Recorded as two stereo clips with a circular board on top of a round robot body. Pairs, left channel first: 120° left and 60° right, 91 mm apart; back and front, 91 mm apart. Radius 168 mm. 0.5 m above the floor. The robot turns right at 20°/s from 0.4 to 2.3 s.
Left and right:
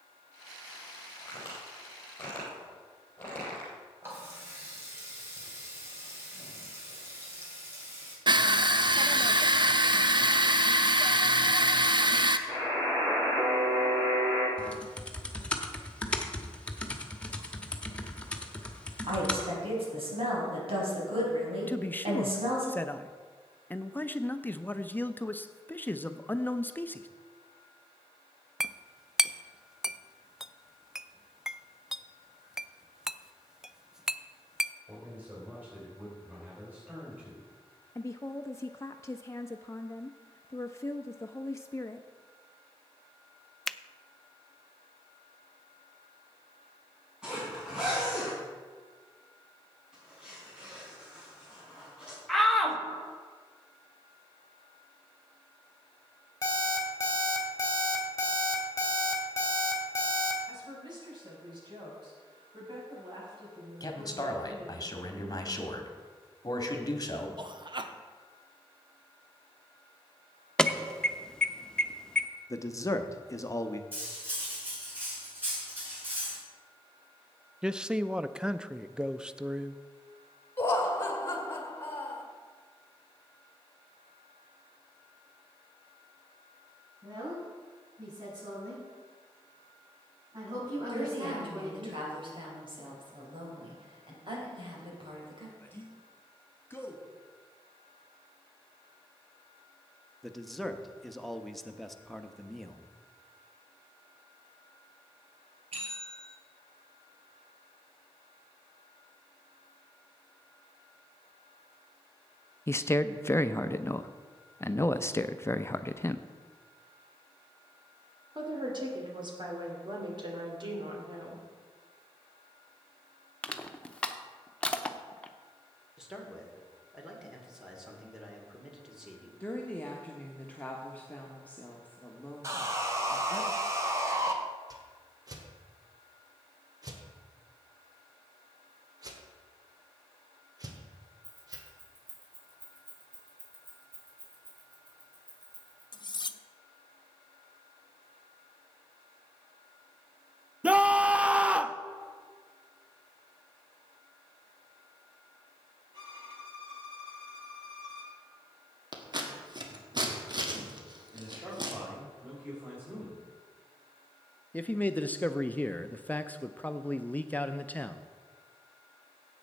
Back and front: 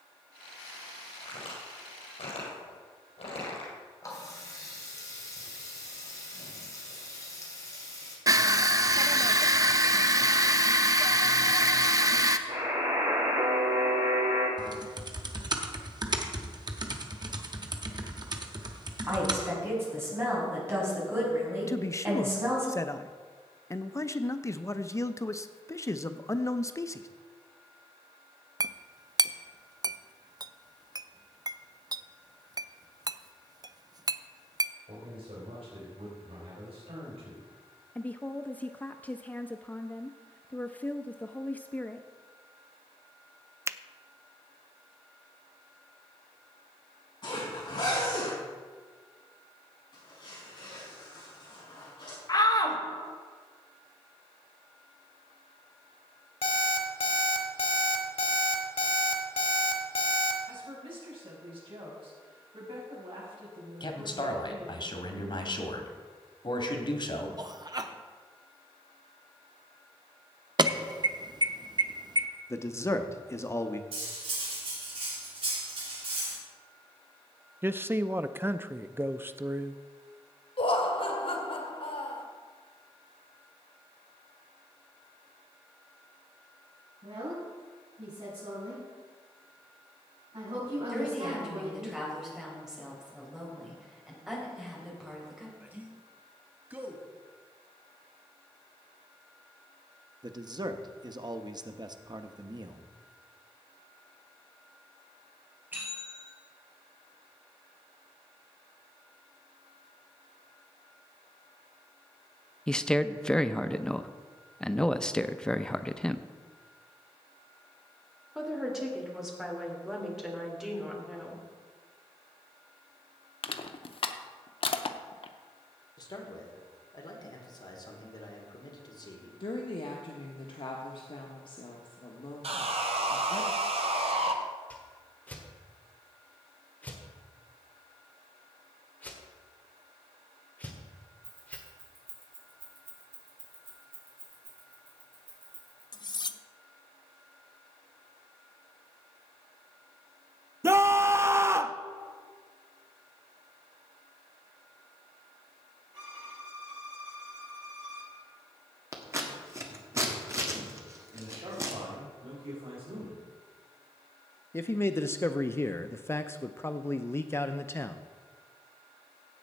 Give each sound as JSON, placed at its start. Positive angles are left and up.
{"t": 1.2, "sound": "a crack", "azimuth_deg": 165, "distance_m": 4.5}
{"t": 4.0, "sound": "a running tap", "azimuth_deg": -125, "distance_m": 3.0}
{"t": 8.3, "sound": "crushing", "azimuth_deg": -45, "distance_m": 0.8}
{"t": 12.5, "sound": "a buzzer", "azimuth_deg": -10, "distance_m": 5.0}
{"t": 14.6, "sound": "typing on a keyboard", "azimuth_deg": 45, "distance_m": 1.0}
{"t": 19.1, "sound": "a woman speaking", "azimuth_deg": -65, "distance_m": 4.5}
{"t": 21.7, "sound": "a man speaking", "azimuth_deg": 170, "distance_m": 0.8}
{"t": 28.6, "sound": "a clink", "azimuth_deg": 20, "distance_m": 0.6}
{"t": 34.9, "sound": "a man speaking", "azimuth_deg": 10, "distance_m": 4.0}
{"t": 38.0, "sound": "a woman speaking", "azimuth_deg": 125, "distance_m": 0.7}
{"t": 43.7, "sound": "a finger snap", "azimuth_deg": 35, "distance_m": 0.6}
{"t": 47.2, "sound": "a zipper", "azimuth_deg": -140, "distance_m": 6.0}
{"t": 52.3, "sound": "a shout", "azimuth_deg": -155, "distance_m": 1.8}
{"t": 56.4, "sound": "an alarm clock", "azimuth_deg": 170, "distance_m": 1.5}
{"t": 60.5, "sound": "a woman speaking", "azimuth_deg": -25, "distance_m": 5.0}
{"t": 63.8, "sound": "a man speaking", "azimuth_deg": 160, "distance_m": 2.0}
{"t": 67.4, "sound": "a man speaking", "azimuth_deg": -40, "distance_m": 1.2}
{"t": 70.6, "sound": "an alarm", "azimuth_deg": 40, "distance_m": 0.7}
{"t": 72.5, "sound": "a man speaking", "azimuth_deg": 140, "distance_m": 1.1}
{"t": 73.9, "sound": "cutlery clinking", "azimuth_deg": 10, "distance_m": 4.5}
{"t": 77.6, "sound": "a man speaking", "azimuth_deg": 5, "distance_m": 0.7}
{"t": 80.6, "sound": "laughter", "azimuth_deg": 180, "distance_m": 2.5}
{"t": 87.0, "sound": "a woman speaking", "azimuth_deg": -30, "distance_m": 5.0}
{"t": 90.9, "sound": "a woman speaking", "azimuth_deg": -85, "distance_m": 4.0}
{"t": 95.6, "sound": "a man speaking", "azimuth_deg": 65, "distance_m": 1.7}
{"t": 100.2, "sound": "a man speaking", "azimuth_deg": 30, "distance_m": 1.0}
{"t": 105.7, "sound": "a bell", "azimuth_deg": -70, "distance_m": 2.0}
{"t": 112.7, "sound": "a man speaking", "azimuth_deg": 105, "distance_m": 0.7}
{"t": 118.3, "sound": "a woman speaking", "azimuth_deg": -85, "distance_m": 2.5}
{"t": 123.4, "sound": "crushing", "azimuth_deg": -165, "distance_m": 0.8}
{"t": 126.0, "sound": "a man speaking", "azimuth_deg": -145, "distance_m": 2.5}
{"t": 129.4, "sound": "a woman speaking", "azimuth_deg": -170, "distance_m": 1.4}
{"t": 132.4, "sound": "sawing", "azimuth_deg": 0, "distance_m": 1.1}
{"t": 134.7, "sound": "a whoosh", "azimuth_deg": -105, "distance_m": 1.6}
{"t": 141.2, "sound": "keys jangling", "azimuth_deg": -25, "distance_m": 3.5}
{"t": 145.9, "sound": "cutlery clinking", "azimuth_deg": 145, "distance_m": 0.6}
{"t": 150.6, "sound": "a scream", "azimuth_deg": 0, "distance_m": 0.7}
{"t": 155.9, "sound": "a violin", "azimuth_deg": -40, "distance_m": 5.5}
{"t": 158.9, "sound": "scissors", "azimuth_deg": -50, "distance_m": 1.8}
{"t": 161.1, "sound": "a man speaking", "azimuth_deg": 10, "distance_m": 2.5}
{"t": 164.5, "sound": "a man speaking", "azimuth_deg": 170, "distance_m": 0.7}